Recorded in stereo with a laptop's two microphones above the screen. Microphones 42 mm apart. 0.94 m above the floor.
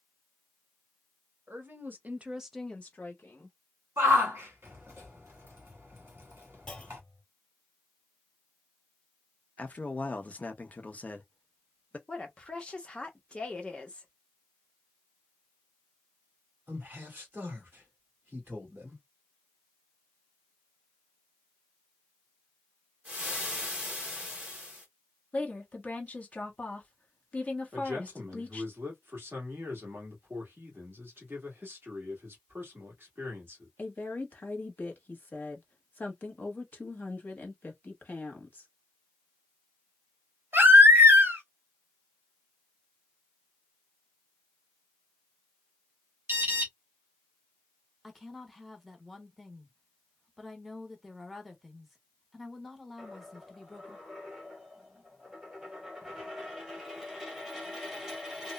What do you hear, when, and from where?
1.5 s a woman speaking: 60° right (ahead or behind), 1.0 m; by 3.6 s 55° left (ahead or behind), 1.0 m
4.0 s a shout: 65° right (ahead or behind), 1.7 m
6.7 s a clunk: 20° left (ahead or behind), 1.0 m
9.6 s a man speaking: 35° left (ahead or behind), 0.6 m
12.1 s a woman speaking: 25° left (ahead or behind), 0.8 m
16.7 s a man speaking: 50° right (ahead or behind), 1.7 m
23.1 s frying: 30° right (ahead or behind), 1.1 m
25.3 s a woman speaking: 35° left (ahead or behind), 1.2 m
27.7 s a man speaking: 60° right (ahead or behind), 1.4 m
33.8 s a woman speaking: 45° left (ahead or behind), 1.0 m
40.5 s a baby crying: 60° right (ahead or behind), 0.9 m
46.3 s an alarm: 65° right (ahead or behind), 1.0 m
48.0 s a woman speaking: centre (ahead or behind), 1.1 m
53.0 s a dropped coin: 10° right (ahead or behind), 1.3 m